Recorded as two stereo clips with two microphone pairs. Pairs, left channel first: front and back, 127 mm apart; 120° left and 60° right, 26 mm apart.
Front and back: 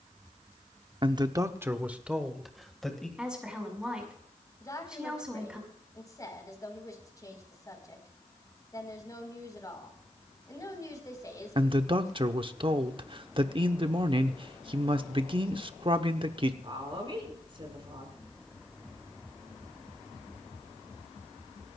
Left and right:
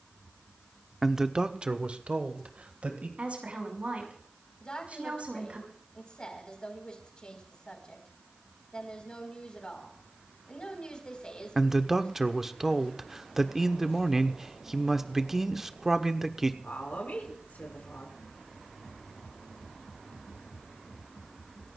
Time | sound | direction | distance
1.0 | a man speaking | 140° right | 1.0 m
3.2 | a woman speaking | 95° right | 5.5 m
4.6 | a woman speaking | 65° left | 4.5 m
11.6 | a man speaking | 135° right | 1.2 m
16.6 | a woman speaking | 135° left | 6.5 m